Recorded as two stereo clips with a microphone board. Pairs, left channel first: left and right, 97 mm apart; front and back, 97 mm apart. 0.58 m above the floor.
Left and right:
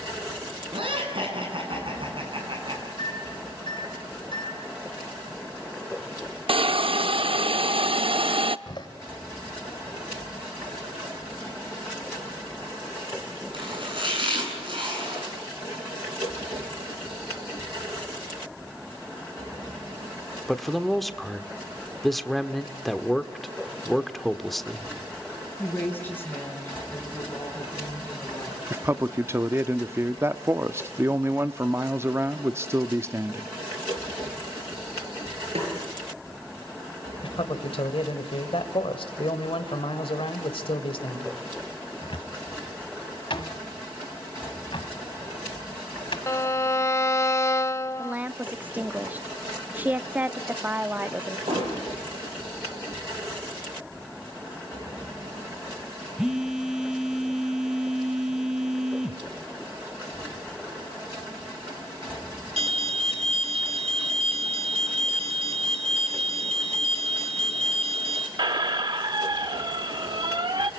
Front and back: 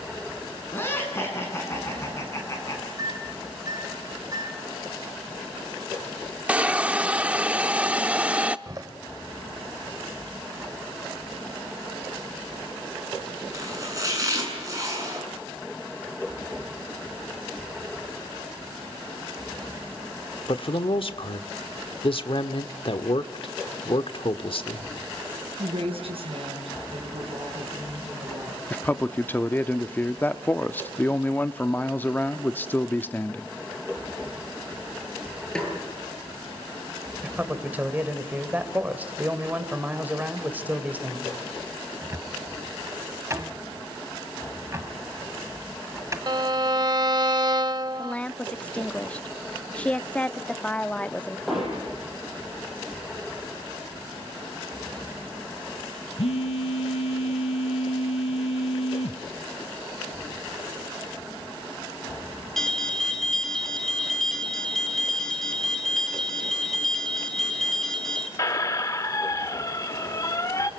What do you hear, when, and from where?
0.7 s laughter: 65° right, 7.5 m; by 2.9 s 55° right, 6.5 m
3.0 s a microwave: 130° left, 4 m
6.5 s a hiss: 105° right, 0.5 m
8.7 s a door slam: 130° left, 2 m
13.5 s chopping: 125° right, 7.5 m
20.5 s a man speaking: straight ahead, 1.1 m
25.6 s a woman speaking: 165° left, 5.5 m
28.7 s a man speaking: 50° right, 0.6 m
35.5 s a snare drum: 80° right, 8.5 m
37.2 s a man speaking: 110° left, 2 m
42.0 s a cupboard door: 120° left, 1.5 m
46.3 s a violin: 145° left, 0.5 m
48.0 s a woman speaking: 50° right, 0.6 m
51.5 s hammering: 90° right, 7.5 m
56.2 s a phone buzzing: 5° right, 1.1 m
62.6 s an alarm: 85° right, 3 m
68.4 s a squeak: 55° right, 1.0 m